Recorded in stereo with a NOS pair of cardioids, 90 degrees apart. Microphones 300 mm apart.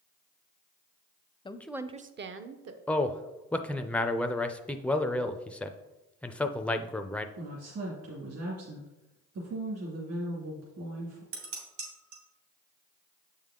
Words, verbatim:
Don't you understand that? Oh, what can it matter whether I speak well or ill, he said, and felt the light grow brighter. When I slept or was absent, the forms of the venerable Blind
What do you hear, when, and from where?
1.4 s a woman speaking: 15° left, 0.6 m; by 2.8 s 55° right, 1.0 m
2.9 s a man speaking: 5° left, 0.5 m
7.4 s a woman speaking: 55° right, 2.5 m
11.3 s dishes clattering: 65° right, 3 m